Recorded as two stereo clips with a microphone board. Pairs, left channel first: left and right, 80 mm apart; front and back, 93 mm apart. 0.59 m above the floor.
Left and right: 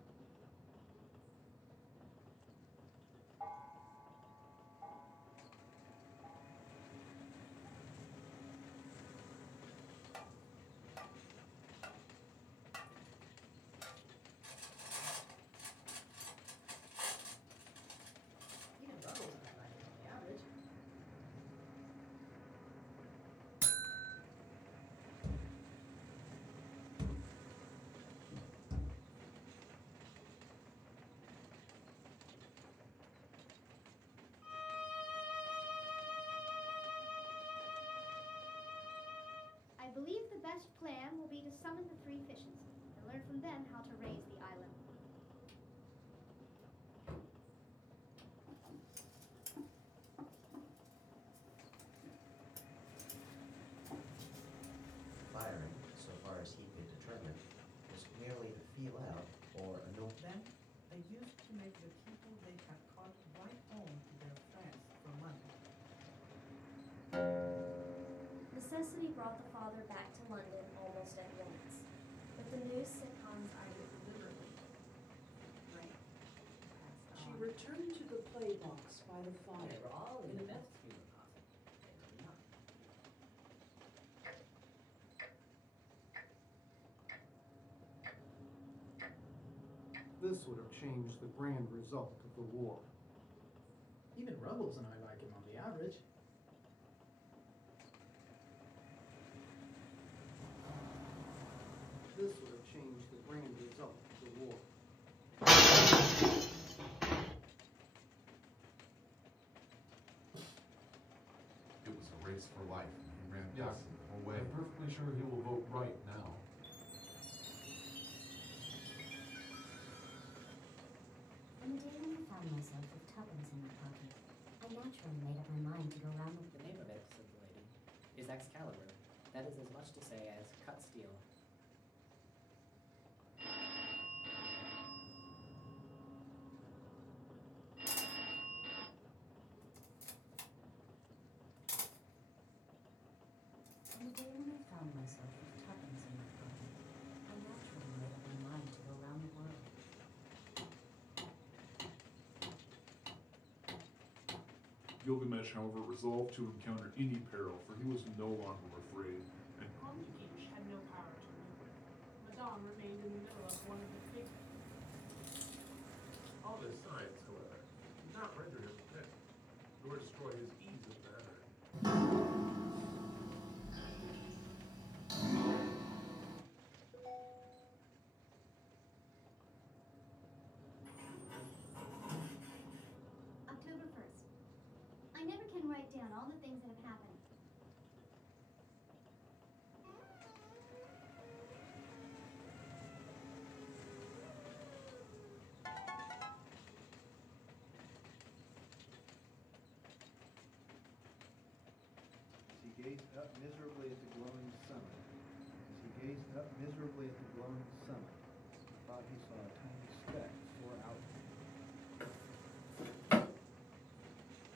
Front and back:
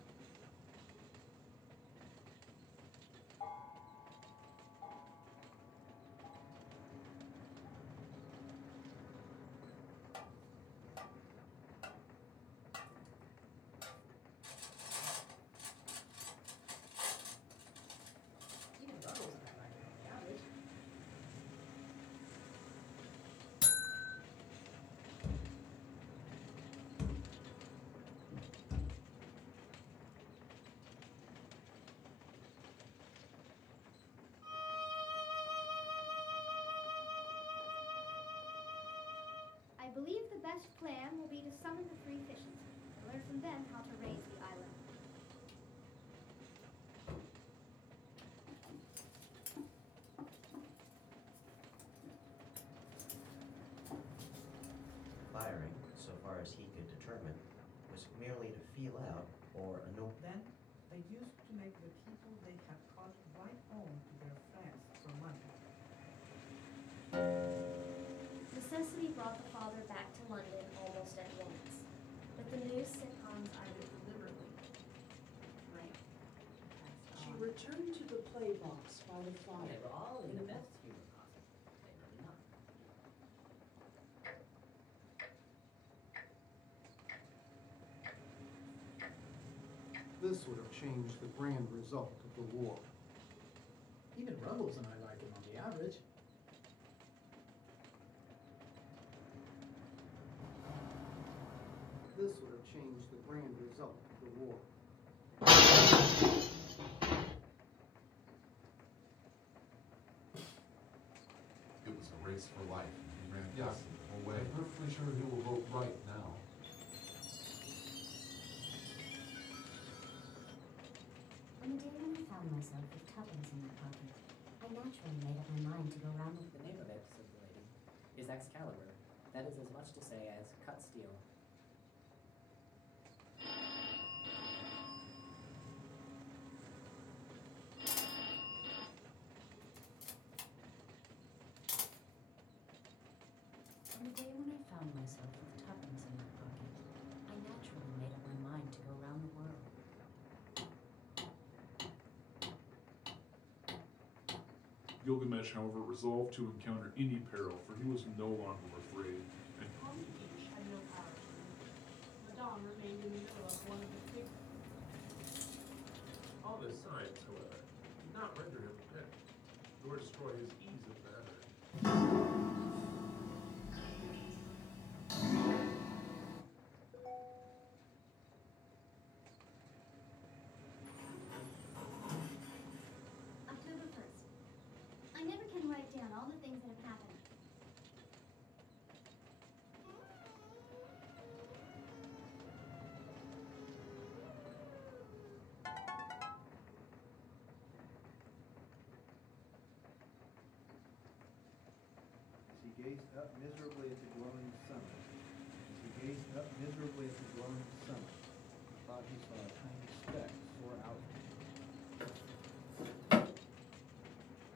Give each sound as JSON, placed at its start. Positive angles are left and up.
{"t": 3.4, "sound": "a bell", "azimuth_deg": -20, "distance_m": 0.9}
{"t": 10.1, "sound": "tapping", "azimuth_deg": -175, "distance_m": 0.8}
{"t": 14.4, "sound": "cutlery clinking", "azimuth_deg": -160, "distance_m": 1.6}
{"t": 18.8, "sound": "a man speaking", "azimuth_deg": -155, "distance_m": 1.3}
{"t": 23.6, "sound": "a buzzer", "azimuth_deg": -155, "distance_m": 1.8}
{"t": 25.2, "sound": "a thud", "azimuth_deg": -90, "distance_m": 1.2}
{"t": 28.3, "sound": "a cupboard door", "azimuth_deg": 40, "distance_m": 0.5}
{"t": 34.4, "sound": "a violin", "azimuth_deg": -160, "distance_m": 0.6}
{"t": 39.8, "sound": "a woman speaking", "azimuth_deg": 140, "distance_m": 0.6}
{"t": 44.0, "sound": "a cupboard door", "azimuth_deg": -160, "distance_m": 1.6}
{"t": 48.5, "sound": "scissors", "azimuth_deg": -115, "distance_m": 1.3}
{"t": 55.2, "sound": "a man speaking", "azimuth_deg": -115, "distance_m": 1.3}
{"t": 60.2, "sound": "a man speaking", "azimuth_deg": -130, "distance_m": 1.6}
{"t": 67.1, "sound": "a guitar", "azimuth_deg": 180, "distance_m": 0.9}
{"t": 68.5, "sound": "a woman speaking", "azimuth_deg": -80, "distance_m": 0.9}
{"t": 73.2, "sound": "a woman speaking", "azimuth_deg": -60, "distance_m": 1.3}
{"t": 77.2, "sound": "a woman speaking", "azimuth_deg": -155, "distance_m": 1.7}
{"t": 79.6, "sound": "a man speaking", "azimuth_deg": -50, "distance_m": 1.3}
{"t": 84.2, "sound": "ticking", "azimuth_deg": -55, "distance_m": 0.9}
{"t": 90.2, "sound": "a man speaking", "azimuth_deg": 70, "distance_m": 0.6}
{"t": 94.2, "sound": "a man speaking", "azimuth_deg": 145, "distance_m": 0.8}
{"t": 100.4, "sound": "an explosion", "azimuth_deg": -125, "distance_m": 1.3}
{"t": 102.2, "sound": "a man speaking", "azimuth_deg": 170, "distance_m": 1.0}
{"t": 105.4, "sound": "breaking glass", "azimuth_deg": -175, "distance_m": 0.7}
{"t": 110.3, "sound": "a snare drum", "azimuth_deg": -75, "distance_m": 1.4}
{"t": 111.8, "sound": "a man speaking", "azimuth_deg": -155, "distance_m": 1.9}
{"t": 113.5, "sound": "a man speaking", "azimuth_deg": -155, "distance_m": 2.0}
{"t": 116.6, "sound": "a chime", "azimuth_deg": 20, "distance_m": 0.7}
{"t": 121.6, "sound": "a woman speaking", "azimuth_deg": -125, "distance_m": 1.4}
{"t": 126.5, "sound": "a man speaking", "azimuth_deg": -10, "distance_m": 0.8}
{"t": 133.4, "sound": "a phone ringing", "azimuth_deg": -165, "distance_m": 1.1}
{"t": 137.9, "sound": "a camera shutter", "azimuth_deg": 95, "distance_m": 1.2}
{"t": 143.9, "sound": "a woman speaking", "azimuth_deg": 85, "distance_m": 0.8}
{"t": 150.6, "sound": "hammering", "azimuth_deg": -145, "distance_m": 1.4}
{"t": 155.0, "sound": "a man speaking", "azimuth_deg": 120, "distance_m": 0.6}
{"t": 159.8, "sound": "a woman speaking", "azimuth_deg": -155, "distance_m": 1.8}
{"t": 163.3, "sound": "a crack", "azimuth_deg": 30, "distance_m": 0.9}
{"t": 166.4, "sound": "a woman speaking", "azimuth_deg": -160, "distance_m": 1.7}
{"t": 171.7, "sound": "dripping", "azimuth_deg": -60, "distance_m": 0.9}
{"t": 176.9, "sound": "a ringtone", "azimuth_deg": 130, "distance_m": 1.2}
{"t": 180.8, "sound": "a sliding door", "azimuth_deg": -155, "distance_m": 1.9}
{"t": 183.5, "sound": "a woman speaking", "azimuth_deg": -140, "distance_m": 1.8}
{"t": 189.8, "sound": "a squeak", "azimuth_deg": -165, "distance_m": 1.0}
{"t": 195.7, "sound": "a ringtone", "azimuth_deg": 50, "distance_m": 0.6}
{"t": 202.5, "sound": "a man speaking", "azimuth_deg": -10, "distance_m": 0.8}
{"t": 205.7, "sound": "a man speaking", "azimuth_deg": -110, "distance_m": 0.5}
{"t": 210.1, "sound": "a drawer", "azimuth_deg": -120, "distance_m": 0.6}
{"t": 212.0, "sound": "a drawer", "azimuth_deg": 150, "distance_m": 1.2}